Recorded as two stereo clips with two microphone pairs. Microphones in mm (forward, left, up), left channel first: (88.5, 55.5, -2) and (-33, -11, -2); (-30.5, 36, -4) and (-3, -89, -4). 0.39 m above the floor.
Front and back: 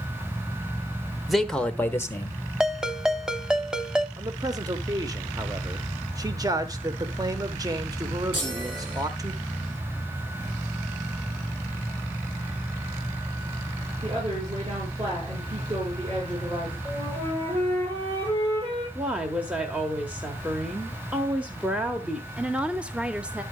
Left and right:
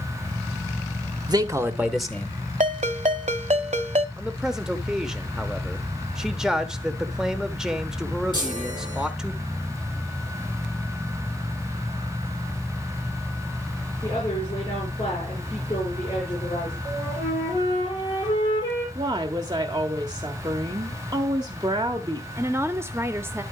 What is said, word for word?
They call it by this name. On the present occasion, however, she judged that the claim of James to her obedience ought to... The others lay down flat and peeked over the edge of the horizon. Why was I always suffering, always browbeat? An anonymous writer said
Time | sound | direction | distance
1.3 | a man speaking | 60° right | 1.0 m
2.6 | a ringtone | 65° right | 0.9 m
4.2 | a man speaking | 155° right | 0.9 m
8.3 | a chime | 155° left | 10 m
14.0 | a woman speaking | 155° left | 7 m
16.9 | a flute | 155° left | 5 m
18.9 | a woman speaking | 80° right | 1.4 m
22.4 | a woman speaking | 80° right | 0.8 m